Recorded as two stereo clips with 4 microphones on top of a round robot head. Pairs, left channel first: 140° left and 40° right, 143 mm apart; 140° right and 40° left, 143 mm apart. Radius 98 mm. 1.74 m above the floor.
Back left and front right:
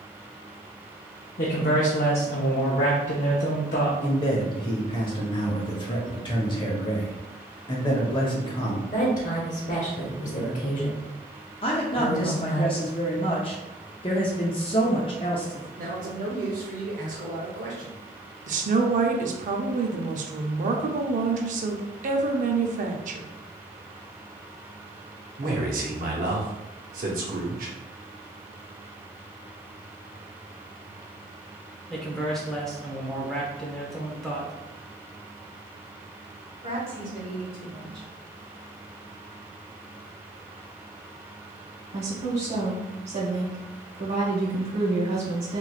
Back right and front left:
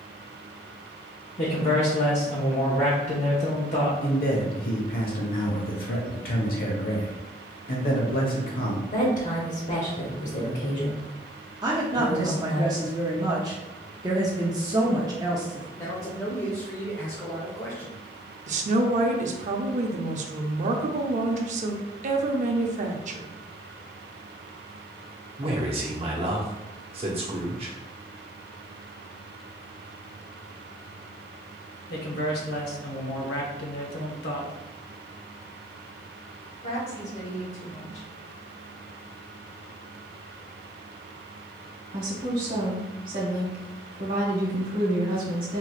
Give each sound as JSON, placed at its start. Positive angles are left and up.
{"t": 1.4, "sound": "a man speaking", "azimuth_deg": 175, "distance_m": 0.6}
{"t": 4.0, "sound": "a man speaking", "azimuth_deg": -160, "distance_m": 1.0}
{"t": 8.8, "sound": "a woman speaking", "azimuth_deg": 180, "distance_m": 1.3}
{"t": 11.6, "sound": "a woman speaking", "azimuth_deg": 100, "distance_m": 0.5}
{"t": 15.8, "sound": "a man speaking", "azimuth_deg": -75, "distance_m": 0.7}
{"t": 18.5, "sound": "a woman speaking", "azimuth_deg": 0, "distance_m": 0.6}
{"t": 25.4, "sound": "a man speaking", "azimuth_deg": -10, "distance_m": 0.8}
{"t": 31.9, "sound": "a man speaking", "azimuth_deg": -130, "distance_m": 0.9}
{"t": 36.6, "sound": "a woman speaking", "azimuth_deg": -95, "distance_m": 1.5}
{"t": 41.9, "sound": "a woman speaking", "azimuth_deg": 0, "distance_m": 1.0}